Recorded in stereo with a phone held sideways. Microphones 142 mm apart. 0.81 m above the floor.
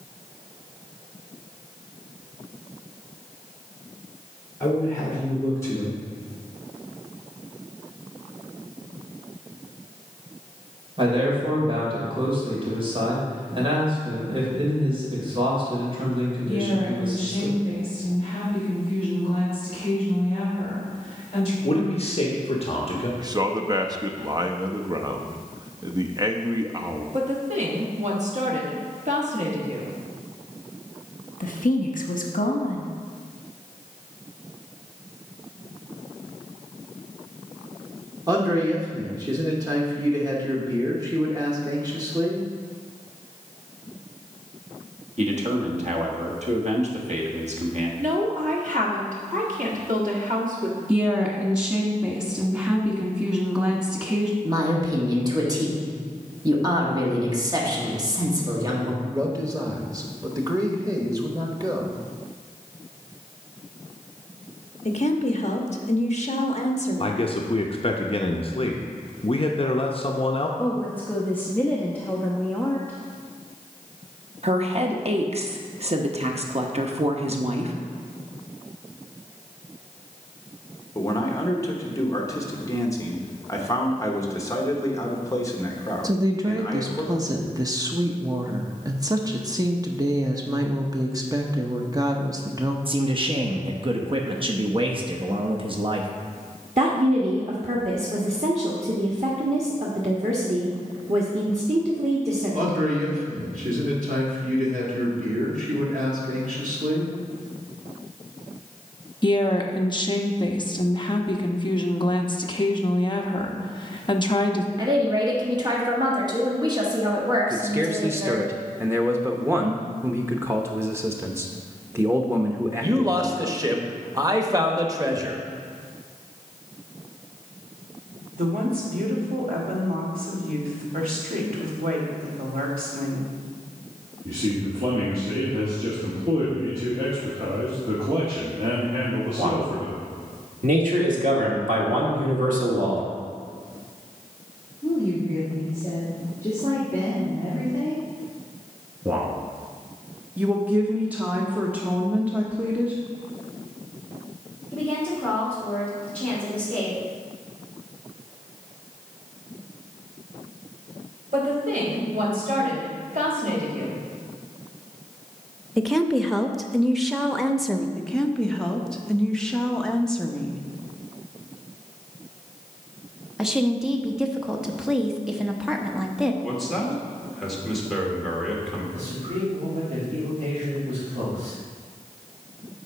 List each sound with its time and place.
4.6 s a man speaking: 20° left (ahead or behind), 3.5 m
11.0 s a man speaking: 40° right (ahead or behind), 2.5 m
16.5 s a woman speaking: 40° left (ahead or behind), 3.5 m
21.6 s a man speaking: 45° left (ahead or behind), 1.1 m
23.2 s a man speaking: 30° right (ahead or behind), 0.7 m
27.1 s a woman speaking: 55° right (ahead or behind), 1.6 m
31.4 s a woman speaking: 70° left (ahead or behind), 0.8 m
38.3 s a man speaking: 25° right (ahead or behind), 1.0 m
45.2 s a man speaking: 55° right (ahead or behind), 1.3 m
48.0 s a woman speaking: 70° right (ahead or behind), 1.8 m
50.9 s a woman speaking: 20° right (ahead or behind), 1.2 m
54.4 s a woman speaking: 25° right (ahead or behind), 1.6 m
59.0 s a man speaking: 25° right (ahead or behind), 1.0 m
64.8 s a woman speaking: 50° left (ahead or behind), 1.0 m
67.0 s a man speaking: 40° left (ahead or behind), 0.6 m
70.6 s a woman speaking: 15° left (ahead or behind), 0.7 m
74.4 s a woman speaking: 50° right (ahead or behind), 0.8 m
81.0 s a man speaking: 20° left (ahead or behind), 1.1 m
86.0 s a woman speaking: 25° right (ahead or behind), 0.7 m
92.8 s a man speaking: 40° right (ahead or behind), 0.7 m
96.8 s a woman speaking: 55° right (ahead or behind), 1.1 m
102.5 s a man speaking: 75° right (ahead or behind), 2 m
109.2 s a woman speaking: 35° left (ahead or behind), 0.8 m
114.8 s a woman speaking: 30° right (ahead or behind), 1.5 m
117.5 s a man speaking: 20° right (ahead or behind), 0.7 m
122.8 s a man speaking: 25° right (ahead or behind), 0.9 m
128.4 s a woman speaking: 80° right, 2 m
134.2 s a man speaking: 45° right (ahead or behind), 1.5 m
139.4 s a man speaking: 70° right (ahead or behind), 1.8 m
144.8 s a woman speaking: 20° left (ahead or behind), 1.9 m
149.1 s a man speaking: 20° right (ahead or behind), 1.5 m
150.4 s a woman speaking: 10° right (ahead or behind), 0.9 m
154.7 s a woman speaking: 10° left (ahead or behind), 3 m
161.3 s a woman speaking: 75° right (ahead or behind), 2.5 m
165.8 s a woman speaking: centre (ahead or behind), 0.5 m
168.0 s a woman speaking: 5° left (ahead or behind), 0.7 m
173.4 s a woman speaking: 5° right (ahead or behind), 0.8 m
176.4 s a man speaking: centre (ahead or behind), 1.9 m
178.9 s a man speaking: 60° right (ahead or behind), 2.5 m